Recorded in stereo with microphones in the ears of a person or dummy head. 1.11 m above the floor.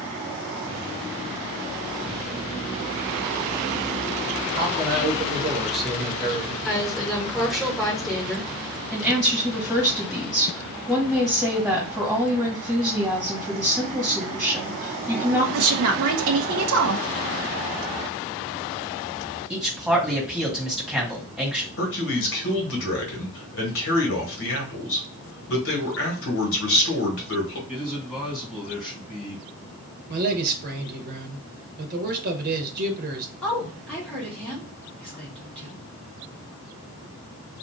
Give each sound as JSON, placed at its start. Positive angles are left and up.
{"t": 4.6, "sound": "a man speaking", "side_deg": -40, "distance_m": 1.1}
{"t": 6.7, "sound": "a woman speaking", "side_deg": 0, "distance_m": 1.5}
{"t": 8.9, "sound": "a woman speaking", "side_deg": 0, "distance_m": 1.7}
{"t": 15.5, "sound": "a woman speaking", "side_deg": -75, "distance_m": 0.5}
{"t": 19.5, "sound": "a man speaking", "side_deg": -5, "distance_m": 1.7}
{"t": 21.8, "sound": "a man speaking", "side_deg": 60, "distance_m": 1.4}
{"t": 27.7, "sound": "a man speaking", "side_deg": 0, "distance_m": 1.8}
{"t": 30.1, "sound": "a man speaking", "side_deg": -55, "distance_m": 0.8}
{"t": 33.4, "sound": "a woman speaking", "side_deg": 10, "distance_m": 1.2}